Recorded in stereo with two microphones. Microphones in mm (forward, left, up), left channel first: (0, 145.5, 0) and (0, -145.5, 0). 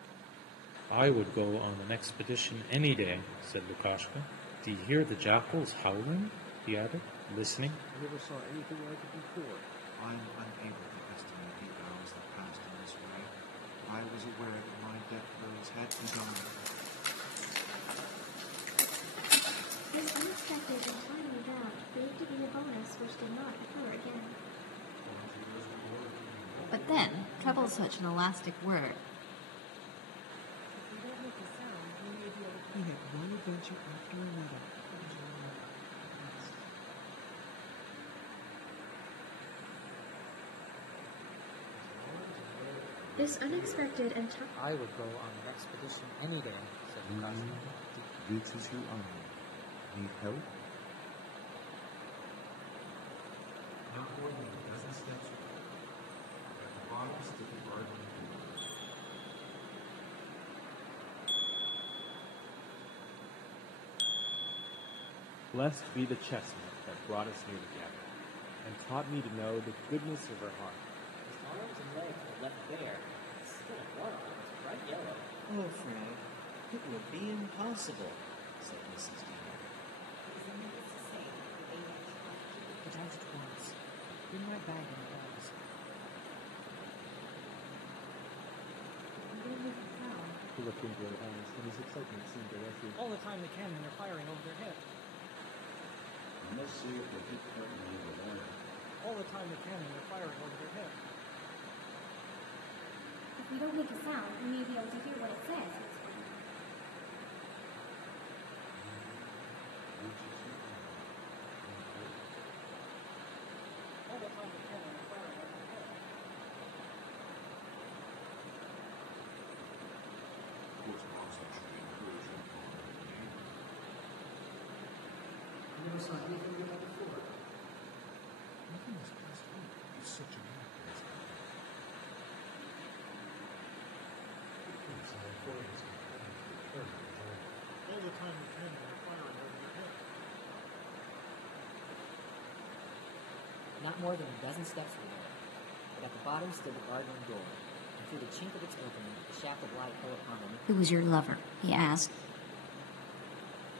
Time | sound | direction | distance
0.9 | a man speaking | 30° right (ahead or behind) | 0.7 m
7.9 | a man speaking | centre (ahead or behind) | 0.6 m
10.0 | a man speaking | 60° left (ahead or behind) | 1.3 m
15.9 | frying | 80° left | 3.5 m
19.9 | a woman speaking | 65° left (ahead or behind) | 1.2 m
25.0 | a man speaking | 85° left | 5 m
26.7 | a woman speaking | 80° left | 0.9 m
30.8 | a woman speaking | 30° right (ahead or behind) | 1.4 m
32.7 | a woman speaking | 65° left (ahead or behind) | 0.6 m
34.9 | a woman speaking | 50° right (ahead or behind) | 5.5 m
41.7 | a man speaking | 80° right | 5 m
43.2 | a woman speaking | 40° right (ahead or behind) | 1.1 m
44.6 | a man speaking | 10° left (ahead or behind) | 0.8 m
47.0 | a man speaking | 10° left (ahead or behind) | 0.8 m
53.9 | a man speaking | 80° left | 5 m
58.6 | a chime | 15° right (ahead or behind) | 1.4 m
65.5 | a man speaking | 5° left (ahead or behind) | 0.5 m
71.3 | a man speaking | 20° right (ahead or behind) | 2.5 m
75.5 | a man speaking | 25° right (ahead or behind) | 1.7 m
80.2 | a woman speaking | 55° right (ahead or behind) | 6.5 m
82.8 | a woman speaking | 25° left (ahead or behind) | 0.9 m
89.2 | a woman speaking | 35° right (ahead or behind) | 2.5 m
90.6 | a man speaking | 15° left (ahead or behind) | 0.7 m
93.0 | a man speaking | 5° right (ahead or behind) | 1.0 m
96.4 | a man speaking | 50° left (ahead or behind) | 2 m
99.0 | a man speaking | 10° left (ahead or behind) | 1.0 m
103.4 | a woman speaking | 50° right (ahead or behind) | 2.5 m
108.8 | a man speaking | 5° left (ahead or behind) | 4 m
114.1 | a man speaking | 5° right (ahead or behind) | 2.5 m
120.7 | a man speaking | 85° right | 2.5 m
125.7 | a man speaking | 55° left (ahead or behind) | 4 m
128.7 | a man speaking | 40° right (ahead or behind) | 1.3 m
134.7 | a man speaking | 5° right (ahead or behind) | 3.5 m
137.9 | a man speaking | 50° right (ahead or behind) | 1.3 m
143.8 | a man speaking | 20° left (ahead or behind) | 1.3 m
150.7 | a woman speaking | 75° left (ahead or behind) | 0.6 m